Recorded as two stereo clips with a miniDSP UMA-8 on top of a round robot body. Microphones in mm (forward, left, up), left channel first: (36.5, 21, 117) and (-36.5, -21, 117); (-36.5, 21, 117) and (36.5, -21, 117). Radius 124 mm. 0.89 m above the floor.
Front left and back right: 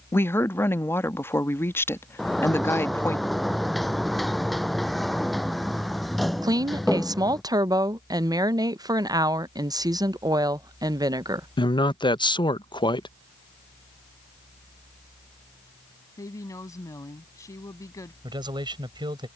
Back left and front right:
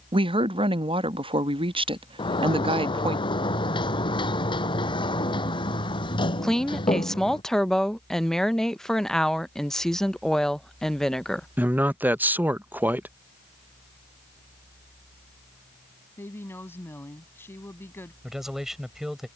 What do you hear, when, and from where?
0.1 s a woman speaking: 30° right
2.2 s a sliding door: 120° left
6.4 s a woman speaking: 125° right
11.6 s a man speaking: 40° left
16.2 s a woman speaking: 85° left
18.2 s a man speaking: 115° right